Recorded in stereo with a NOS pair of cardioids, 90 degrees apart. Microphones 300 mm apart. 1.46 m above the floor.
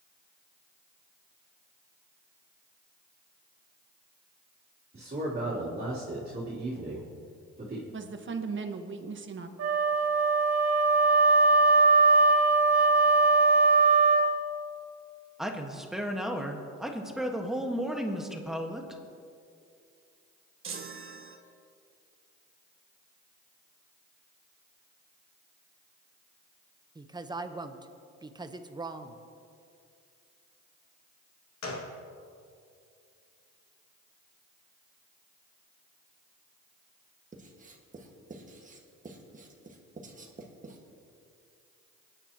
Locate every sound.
4.9 s a man speaking: 30° right, 3.5 m
7.9 s a woman speaking: 40° right, 1.3 m
9.6 s a flute: 50° right, 3 m
15.4 s a woman speaking: straight ahead, 1.5 m
20.6 s a chime: 45° right, 1.3 m
26.9 s a woman speaking: 15° right, 1.0 m
31.6 s a gunshot: 60° left, 2.5 m
37.3 s writing: 25° right, 1.6 m